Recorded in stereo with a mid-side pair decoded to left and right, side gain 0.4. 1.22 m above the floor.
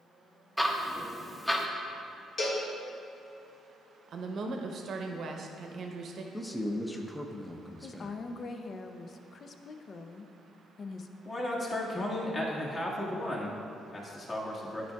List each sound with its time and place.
0.6 s ticking: 5° left, 0.8 m
2.4 s a cowbell: 50° left, 1.3 m
4.1 s a woman speaking: 60° right, 0.8 m
6.3 s a man speaking: 5° left, 0.6 m
7.8 s a woman speaking: 50° left, 0.5 m
11.2 s a man speaking: 35° left, 1.5 m